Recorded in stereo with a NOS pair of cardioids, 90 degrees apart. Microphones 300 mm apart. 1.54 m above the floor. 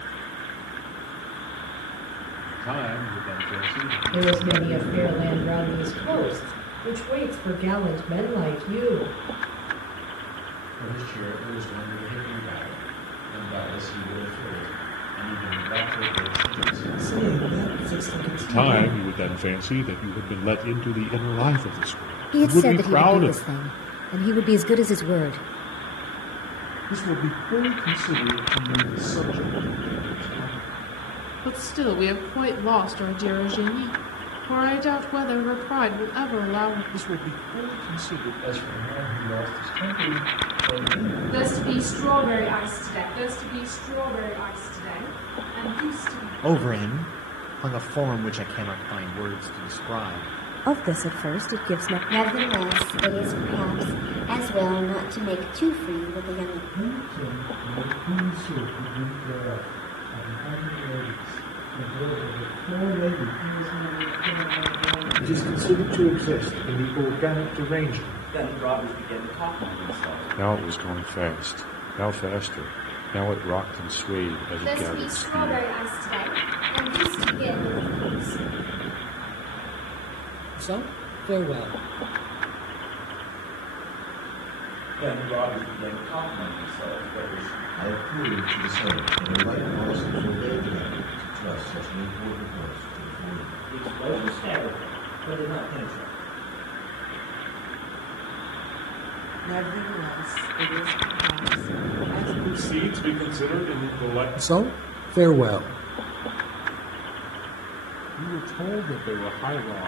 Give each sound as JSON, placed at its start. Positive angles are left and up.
{"t": 2.5, "sound": "a man speaking", "azimuth_deg": 0, "distance_m": 2.0}
{"t": 4.1, "sound": "a woman speaking", "azimuth_deg": -35, "distance_m": 6.0}
{"t": 10.8, "sound": "a man speaking", "azimuth_deg": -30, "distance_m": 5.0}
{"t": 17.0, "sound": "a man speaking", "azimuth_deg": -55, "distance_m": 5.5}
{"t": 18.3, "sound": "a man speaking", "azimuth_deg": 25, "distance_m": 0.8}
{"t": 22.3, "sound": "a woman speaking", "azimuth_deg": 30, "distance_m": 0.5}
{"t": 26.9, "sound": "a man speaking", "azimuth_deg": 70, "distance_m": 1.5}
{"t": 31.4, "sound": "a woman speaking", "azimuth_deg": 50, "distance_m": 1.2}
{"t": 36.9, "sound": "a man speaking", "azimuth_deg": -70, "distance_m": 1.2}
{"t": 38.4, "sound": "a man speaking", "azimuth_deg": -30, "distance_m": 7.5}
{"t": 41.3, "sound": "a woman speaking", "azimuth_deg": -50, "distance_m": 7.0}
{"t": 43.1, "sound": "a woman speaking", "azimuth_deg": -50, "distance_m": 7.0}
{"t": 46.4, "sound": "a man speaking", "azimuth_deg": -5, "distance_m": 0.8}
{"t": 50.7, "sound": "a woman speaking", "azimuth_deg": -10, "distance_m": 0.5}
{"t": 52.1, "sound": "a woman speaking", "azimuth_deg": 0, "distance_m": 3.0}
{"t": 56.7, "sound": "a man speaking", "azimuth_deg": -25, "distance_m": 8.0}
{"t": 63.4, "sound": "a woman speaking", "azimuth_deg": -25, "distance_m": 8.5}
{"t": 65.2, "sound": "a man speaking", "azimuth_deg": -5, "distance_m": 3.5}
{"t": 68.3, "sound": "a man speaking", "azimuth_deg": -50, "distance_m": 6.5}
{"t": 70.4, "sound": "a man speaking", "azimuth_deg": 5, "distance_m": 0.6}
{"t": 74.6, "sound": "a woman speaking", "azimuth_deg": -55, "distance_m": 6.5}
{"t": 80.6, "sound": "a man speaking", "azimuth_deg": -20, "distance_m": 1.3}
{"t": 85.0, "sound": "a man speaking", "azimuth_deg": -25, "distance_m": 6.0}
{"t": 87.8, "sound": "a man speaking", "azimuth_deg": -40, "distance_m": 7.0}
{"t": 93.7, "sound": "a man speaking", "azimuth_deg": -55, "distance_m": 6.5}
{"t": 99.5, "sound": "a woman speaking", "azimuth_deg": -70, "distance_m": 1.9}
{"t": 102.4, "sound": "a man speaking", "azimuth_deg": -55, "distance_m": 3.0}
{"t": 104.4, "sound": "a man speaking", "azimuth_deg": -10, "distance_m": 0.8}
{"t": 108.2, "sound": "a man speaking", "azimuth_deg": 15, "distance_m": 1.2}